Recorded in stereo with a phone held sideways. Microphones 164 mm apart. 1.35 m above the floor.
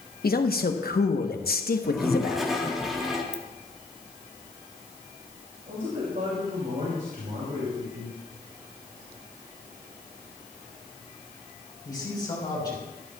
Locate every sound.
0.2 s a man speaking: 70° left (ahead or behind), 1.0 m
1.8 s a toilet flushing: centre (ahead or behind), 1.5 m
3.3 s a ringtone: 40° left (ahead or behind), 1.0 m
5.7 s a man speaking: 60° right (ahead or behind), 3 m
11.8 s a man speaking: 25° left (ahead or behind), 6 m